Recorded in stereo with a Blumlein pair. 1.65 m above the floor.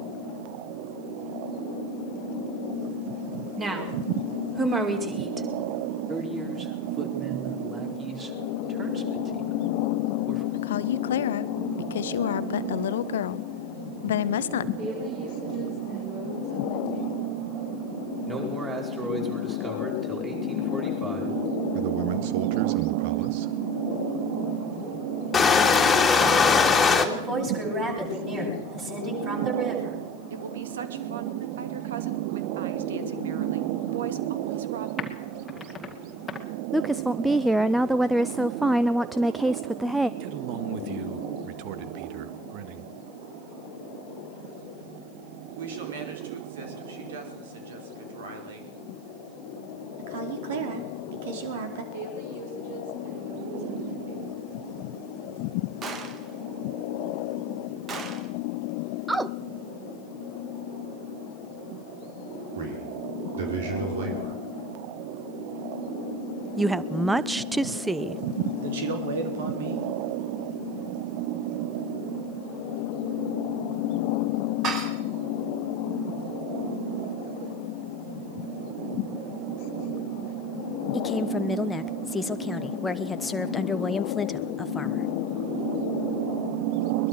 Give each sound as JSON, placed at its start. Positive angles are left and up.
{"t": 3.6, "sound": "a woman speaking", "azimuth_deg": -20, "distance_m": 5.5}
{"t": 6.1, "sound": "a man speaking", "azimuth_deg": -25, "distance_m": 4.5}
{"t": 10.5, "sound": "a woman speaking", "azimuth_deg": 60, "distance_m": 1.1}
{"t": 14.8, "sound": "a woman speaking", "azimuth_deg": -35, "distance_m": 4.0}
{"t": 18.2, "sound": "a man speaking", "azimuth_deg": -20, "distance_m": 9.0}
{"t": 21.7, "sound": "a man speaking", "azimuth_deg": -50, "distance_m": 1.9}
{"t": 25.3, "sound": "crushing", "azimuth_deg": 15, "distance_m": 3.0}
{"t": 27.1, "sound": "a woman speaking", "azimuth_deg": -35, "distance_m": 9.5}
{"t": 30.3, "sound": "a woman speaking", "azimuth_deg": -60, "distance_m": 2.5}
{"t": 35.0, "sound": "typing on a keyboard", "azimuth_deg": 15, "distance_m": 2.0}
{"t": 36.7, "sound": "a woman speaking", "azimuth_deg": -5, "distance_m": 0.5}
{"t": 40.2, "sound": "a man speaking", "azimuth_deg": -45, "distance_m": 1.7}
{"t": 45.6, "sound": "a woman speaking", "azimuth_deg": -60, "distance_m": 5.0}
{"t": 50.0, "sound": "a woman speaking", "azimuth_deg": -55, "distance_m": 4.5}
{"t": 51.9, "sound": "a woman speaking", "azimuth_deg": -60, "distance_m": 8.5}
{"t": 55.8, "sound": "a gunshot", "azimuth_deg": -25, "distance_m": 2.5}
{"t": 59.1, "sound": "a woman speaking", "azimuth_deg": -5, "distance_m": 0.6}
{"t": 62.5, "sound": "a man speaking", "azimuth_deg": -60, "distance_m": 5.0}
{"t": 66.6, "sound": "a woman speaking", "azimuth_deg": -5, "distance_m": 0.8}
{"t": 68.6, "sound": "a man speaking", "azimuth_deg": -60, "distance_m": 4.0}
{"t": 74.6, "sound": "dishes clattering", "azimuth_deg": -35, "distance_m": 5.5}
{"t": 80.9, "sound": "a woman speaking", "azimuth_deg": 10, "distance_m": 1.1}